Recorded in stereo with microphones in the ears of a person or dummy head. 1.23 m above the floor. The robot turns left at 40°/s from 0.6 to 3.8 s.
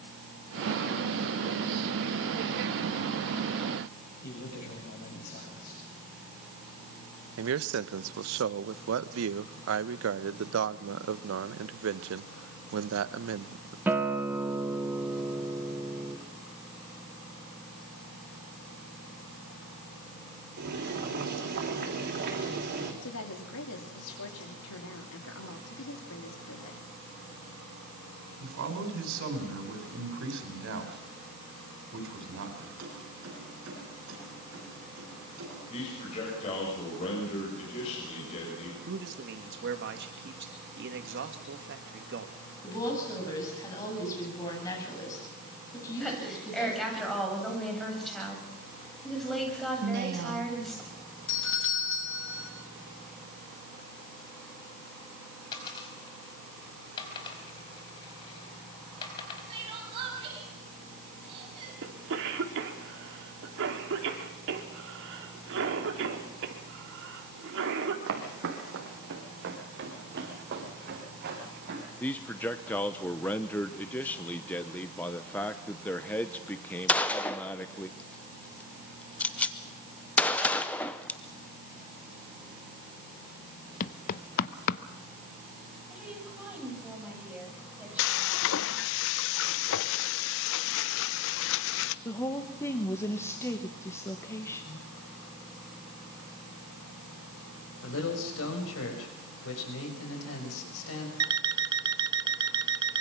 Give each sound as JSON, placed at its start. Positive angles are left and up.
{"t": 4.2, "sound": "a man speaking", "side_deg": 55, "distance_m": 8.0}
{"t": 7.4, "sound": "a man speaking", "side_deg": -75, "distance_m": 0.8}
{"t": 13.9, "sound": "a guitar", "side_deg": -10, "distance_m": 1.3}
{"t": 20.6, "sound": "boiling", "side_deg": -55, "distance_m": 3.5}
{"t": 23.0, "sound": "a woman speaking", "side_deg": 75, "distance_m": 3.5}
{"t": 28.4, "sound": "a man speaking", "side_deg": -70, "distance_m": 4.5}
{"t": 32.8, "sound": "keys jangling", "side_deg": -70, "distance_m": 9.5}
{"t": 35.7, "sound": "a man speaking", "side_deg": 40, "distance_m": 6.0}
{"t": 38.9, "sound": "a man speaking", "side_deg": -60, "distance_m": 2.0}
{"t": 42.6, "sound": "a woman speaking", "side_deg": 20, "distance_m": 8.5}
{"t": 46.0, "sound": "a woman speaking", "side_deg": 5, "distance_m": 8.5}
{"t": 49.8, "sound": "a woman speaking", "side_deg": -60, "distance_m": 2.0}
{"t": 51.3, "sound": "a doorbell", "side_deg": 60, "distance_m": 1.7}
{"t": 55.5, "sound": "a dropped coin", "side_deg": 25, "distance_m": 4.0}
{"t": 59.5, "sound": "crying", "side_deg": -30, "distance_m": 7.0}
{"t": 61.8, "sound": "a cough", "side_deg": -70, "distance_m": 3.5}
{"t": 68.1, "sound": "footsteps", "side_deg": -70, "distance_m": 3.5}
{"t": 72.0, "sound": "a man speaking", "side_deg": 10, "distance_m": 0.8}
{"t": 76.9, "sound": "a gunshot", "side_deg": 5, "distance_m": 0.8}
{"t": 83.8, "sound": "knocking", "side_deg": 50, "distance_m": 0.8}
{"t": 85.9, "sound": "a woman speaking", "side_deg": -5, "distance_m": 8.0}
{"t": 88.0, "sound": "frying", "side_deg": 65, "distance_m": 0.6}
{"t": 92.0, "sound": "a woman speaking", "side_deg": 15, "distance_m": 1.2}
{"t": 97.8, "sound": "a man speaking", "side_deg": 90, "distance_m": 5.0}
{"t": 101.2, "sound": "an alarm clock", "side_deg": -20, "distance_m": 0.7}